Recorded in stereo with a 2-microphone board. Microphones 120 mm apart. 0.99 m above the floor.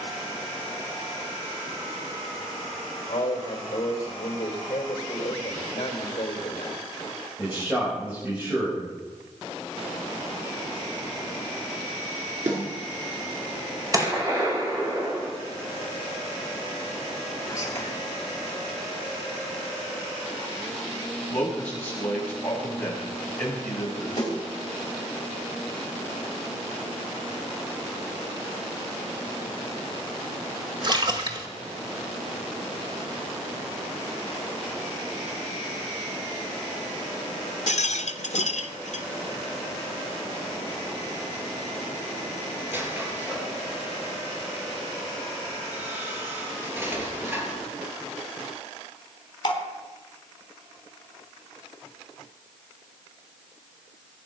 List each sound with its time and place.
3.1 s a man speaking: 40° left (ahead or behind), 4.5 m
7.4 s a man speaking: 10° right (ahead or behind), 6 m
12.5 s a snare drum: 85° right, 6 m
13.9 s a gunshot: 30° right (ahead or behind), 4.5 m
17.5 s whispering: 30° left (ahead or behind), 3 m
21.3 s a man speaking: 15° left (ahead or behind), 7.5 m
24.2 s a snare drum: 35° left (ahead or behind), 8 m
30.8 s a splash: 35° right (ahead or behind), 1.8 m
37.7 s a rattle: 75° left (ahead or behind), 0.6 m
42.6 s a squeak: 15° right (ahead or behind), 4 m
49.4 s dripping: 40° left (ahead or behind), 4 m